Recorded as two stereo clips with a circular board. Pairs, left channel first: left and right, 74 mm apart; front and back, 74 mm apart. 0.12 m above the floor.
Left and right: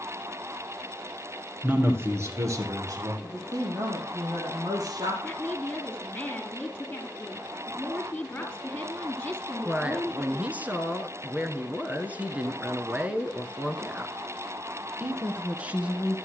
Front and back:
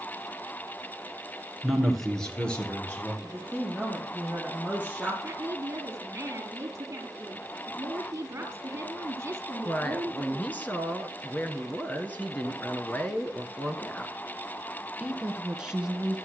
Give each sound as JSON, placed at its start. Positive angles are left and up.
{"t": 1.6, "sound": "a man speaking", "azimuth_deg": -100, "distance_m": 1.3}
{"t": 3.2, "sound": "a woman speaking", "azimuth_deg": -65, "distance_m": 4.0}
{"t": 5.2, "sound": "a woman speaking", "azimuth_deg": 150, "distance_m": 2.0}
{"t": 9.7, "sound": "a woman speaking", "azimuth_deg": -45, "distance_m": 1.2}
{"t": 15.0, "sound": "a woman speaking", "azimuth_deg": -120, "distance_m": 1.1}